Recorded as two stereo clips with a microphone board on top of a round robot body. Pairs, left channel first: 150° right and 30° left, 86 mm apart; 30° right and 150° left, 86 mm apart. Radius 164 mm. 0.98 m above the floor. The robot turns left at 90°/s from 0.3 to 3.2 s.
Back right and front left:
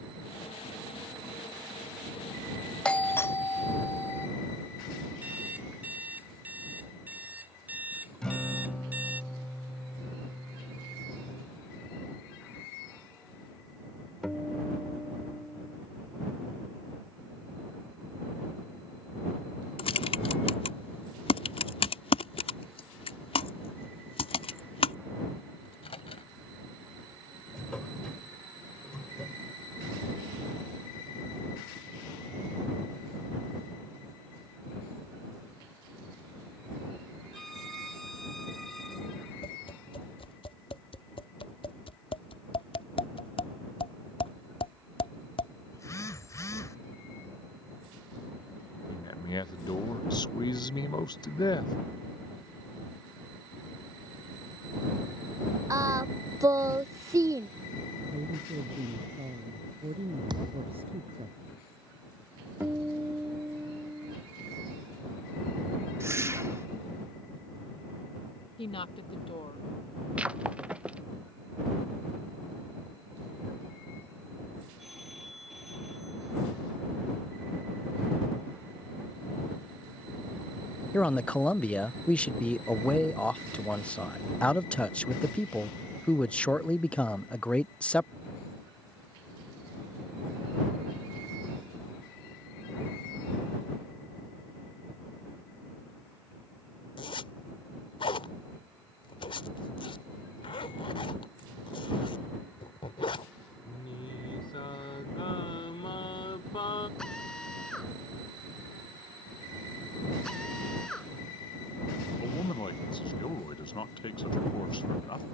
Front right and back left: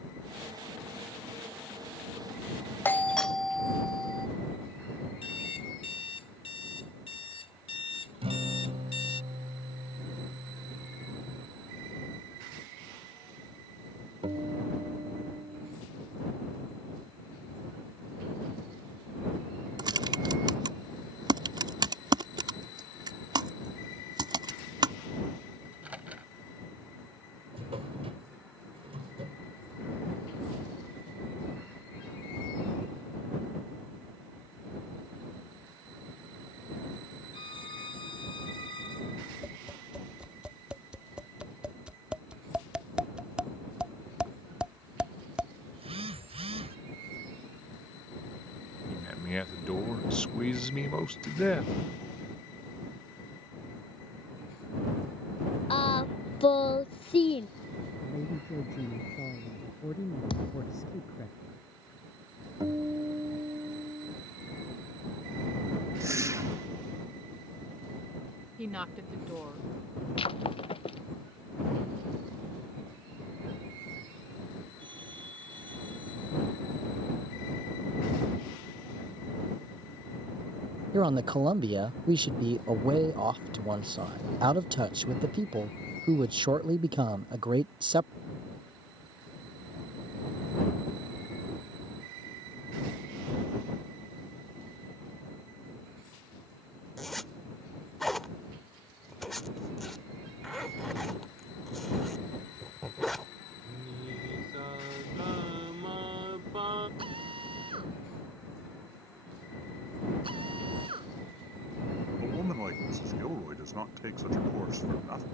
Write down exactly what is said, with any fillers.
At the door, it squeezes me most to death. Apple scene. Lady Georgina Stalin, forty-nine, Fortskitsa. He knocked at the door. Here on the Columbia, we should be away off to one side, out of touch with the people who would shortly become a great sep- Does not take such a course for nothing.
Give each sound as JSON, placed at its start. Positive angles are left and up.
{"t": 2.9, "sound": "a doorbell", "azimuth_deg": -80}
{"t": 5.2, "sound": "an alarm clock", "azimuth_deg": -40}
{"t": 8.2, "sound": "a guitar", "azimuth_deg": 130}
{"t": 14.2, "sound": "a guitar", "azimuth_deg": 120}
{"t": 19.8, "sound": "typing on a keyboard", "azimuth_deg": -165}
{"t": 25.6, "sound": "a microwave", "azimuth_deg": -135}
{"t": 27.5, "sound": "a drawer", "azimuth_deg": 130}
{"t": 37.3, "sound": "a violin", "azimuth_deg": -65}
{"t": 39.4, "sound": "tapping", "azimuth_deg": -130}
{"t": 45.7, "sound": "a phone buzzing", "azimuth_deg": 150}
{"t": 48.9, "sound": "a man speaking", "azimuth_deg": -110}
{"t": 55.7, "sound": "singing", "azimuth_deg": -25}
{"t": 58.0, "sound": "a woman speaking", "azimuth_deg": 25}
{"t": 60.3, "sound": "a thud", "azimuth_deg": -10}
{"t": 62.6, "sound": "a guitar", "azimuth_deg": 100}
{"t": 66.0, "sound": "a whoosh", "azimuth_deg": 90}
{"t": 68.6, "sound": "a woman speaking", "azimuth_deg": -130}
{"t": 70.2, "sound": "breaking glass", "azimuth_deg": -45}
{"t": 74.8, "sound": "a phone ringing", "azimuth_deg": 120}
{"t": 80.9, "sound": "a man speaking", "azimuth_deg": 135}
{"t": 97.0, "sound": "a zipper", "azimuth_deg": -120}
{"t": 103.6, "sound": "singing", "azimuth_deg": 175}
{"t": 107.0, "sound": "a drill", "azimuth_deg": 130}
{"t": 112.2, "sound": "a man speaking", "azimuth_deg": -160}